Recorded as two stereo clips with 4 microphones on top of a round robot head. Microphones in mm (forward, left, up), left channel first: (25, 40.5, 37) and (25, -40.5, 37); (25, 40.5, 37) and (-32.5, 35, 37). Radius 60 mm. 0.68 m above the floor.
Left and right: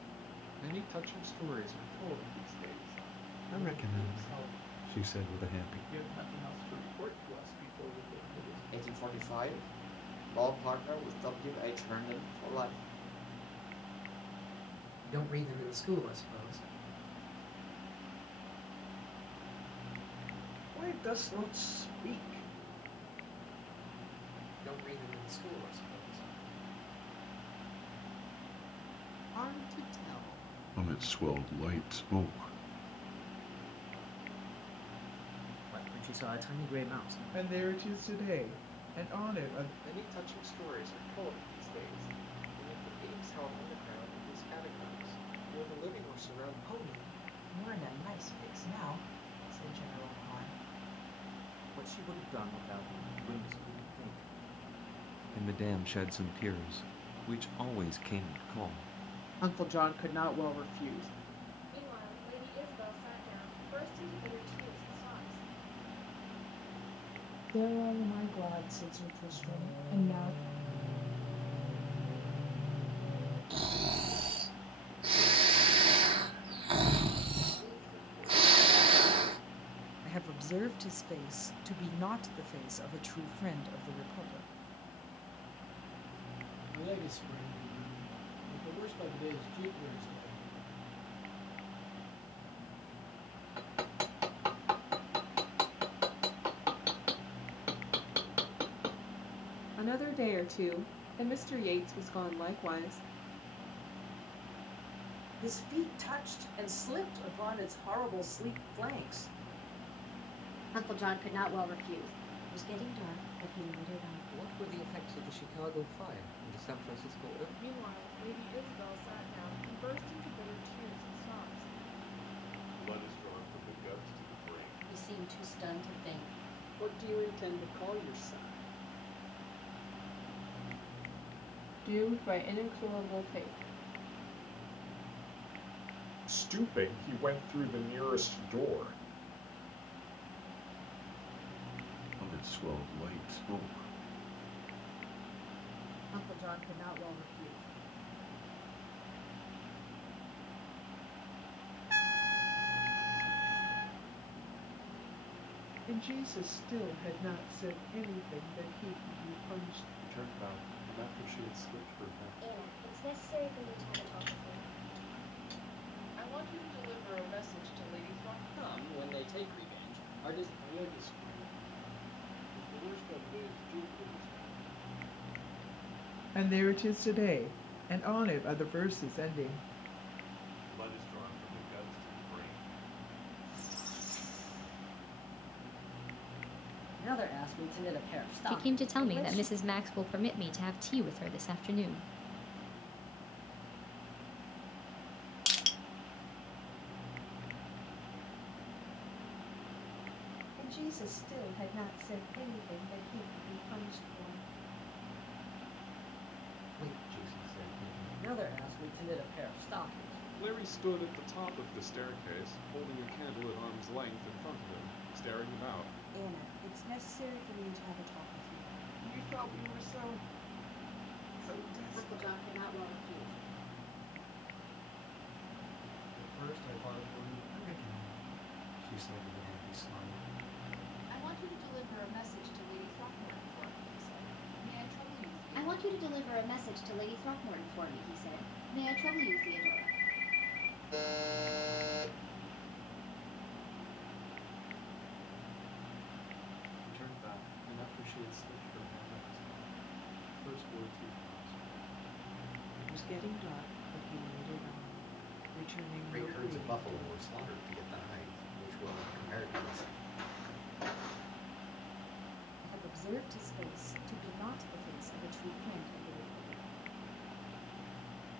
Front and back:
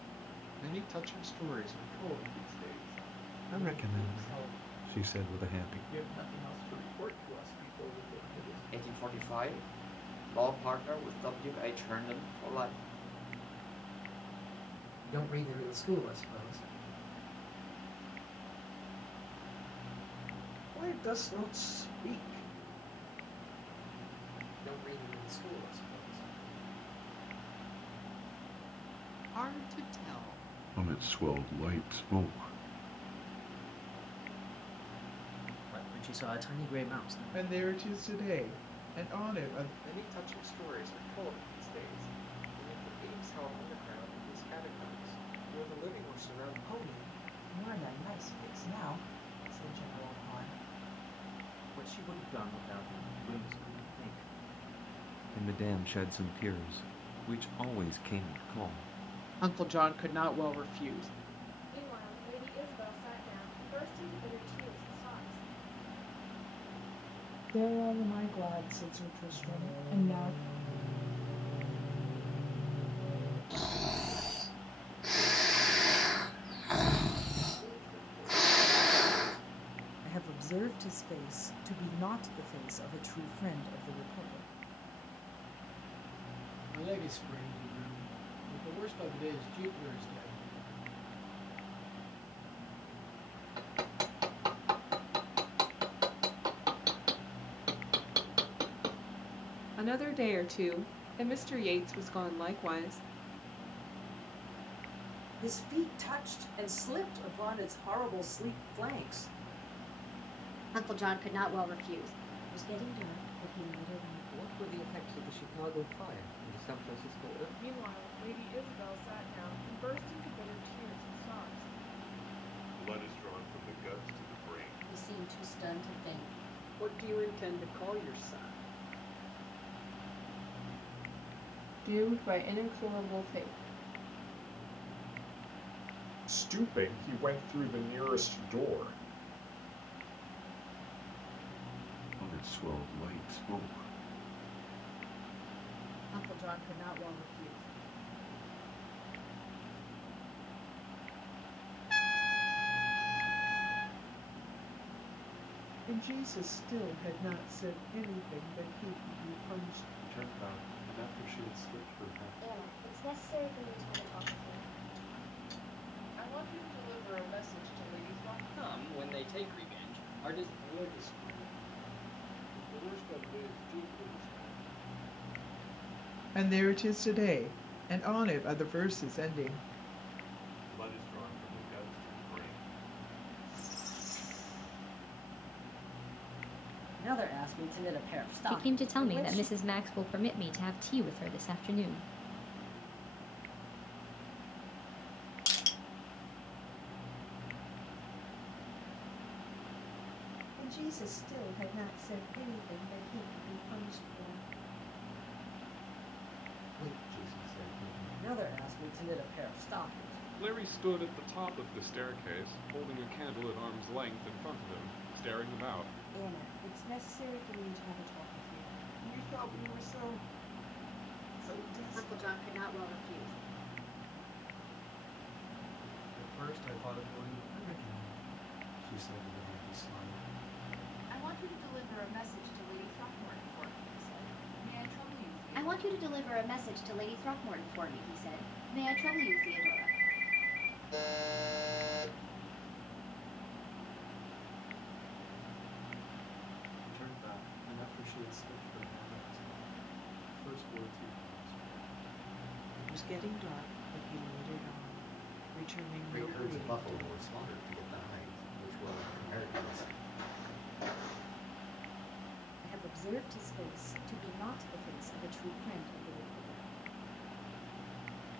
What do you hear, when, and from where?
0.6 s a man speaking: 150° right, 0.9 m; by 4.5 s 50° right, 2.5 m
3.5 s a man speaking: 145° left, 0.7 m
5.9 s a man speaking: 30° right, 1.6 m
8.7 s a man speaking: 65° left, 1.7 m
15.1 s a man speaking: 45° right, 3 m
20.8 s a woman speaking: 20° right, 2.5 m
24.6 s a man speaking: 5° left, 3.5 m
29.3 s a woman speaking: 85° left, 0.8 m
30.8 s a man speaking: 170° left, 0.6 m
35.7 s a man speaking: 70° right, 0.9 m
37.3 s a woman speaking: 125° right, 0.8 m
39.8 s a man speaking: 25° left, 2.5 m
46.6 s a woman speaking: 10° right, 2.5 m
51.8 s a man speaking: 55° right, 1.0 m
55.4 s a man speaking: 30° left, 0.5 m
59.4 s a woman speaking: 110° left, 0.7 m
61.7 s a woman speaking: 45° right, 2.5 m
67.5 s a woman speaking: 60° left, 0.9 m
69.3 s singing: 15° right, 2.5 m
73.5 s snoring: 80° right, 0.5 m
80.0 s a woman speaking: 5° left, 0.7 m
86.7 s a man speaking: 115° left, 1.4 m
93.6 s hammering: 155° right, 0.8 m
99.8 s a woman speaking: 95° left, 1.1 m
105.4 s a woman speaking: 145° right, 1.4 m
110.7 s a woman speaking: 120° left, 1.0 m
112.4 s a woman speaking: 5° left, 2.5 m
114.3 s a man speaking: 5° left, 1.0 m
117.6 s a woman speaking: 45° left, 1.2 m
122.8 s a man speaking: 80° left, 1.6 m
124.9 s a woman speaking: 5° left, 4 m
126.8 s a woman speaking: 65° left, 2 m
131.8 s a woman speaking: 150° left, 0.8 m
136.3 s a man speaking: 150° right, 1.0 m
142.2 s a man speaking: 35° right, 1.9 m
146.1 s a woman speaking: 100° right, 1.0 m
151.9 s a trumpet: 65° right, 0.7 m
155.9 s a woman speaking: 165° right, 1.0 m
160.0 s a man speaking: 50° right, 1.8 m
162.4 s a woman speaking: 5° left, 4 m
163.9 s crushing: 25° right, 3 m
166.2 s a woman speaking: straight ahead, 3.5 m
168.6 s a man speaking: 65° left, 1.6 m
170.6 s a man speaking: 30° right, 2.5 m
176.3 s a woman speaking: 75° left, 0.6 m
180.7 s a man speaking: 50° right, 2 m
183.4 s a squeak: 10° left, 4 m
187.0 s a man speaking: 145° left, 1.0 m
188.5 s a woman speaking: 25° left, 0.6 m
195.5 s crushing: straight ahead, 1.4 m
200.6 s a woman speaking: 15° left, 3.5 m
206.8 s a man speaking: 15° right, 2.5 m
208.2 s a man speaking: 155° right, 1.1 m
210.4 s a man speaking: 130° left, 0.7 m
216.1 s a woman speaking: 40° right, 1.0 m
219.0 s a woman speaking: 15° right, 1.7 m
221.9 s a woman speaking: 90° left, 2 m
226.2 s a man speaking: 95° left, 1.4 m
227.5 s a man speaking: 5° left, 4 m
231.1 s a woman speaking: 50° left, 2.5 m
235.6 s a woman speaking: 75° left, 1.4 m
238.9 s an alarm: 70° left, 1.8 m
240.9 s a buzzer: 30° right, 2.5 m
246.8 s a man speaking: 25° left, 2.5 m
252.8 s a woman speaking: 125° left, 1.0 m
256.1 s a man speaking: 5° right, 3.5 m
258.8 s footsteps: 5° right, 2.5 m; by 261.4 s 15° left, 1.4 m
262.6 s a woman speaking: 80° right, 1.3 m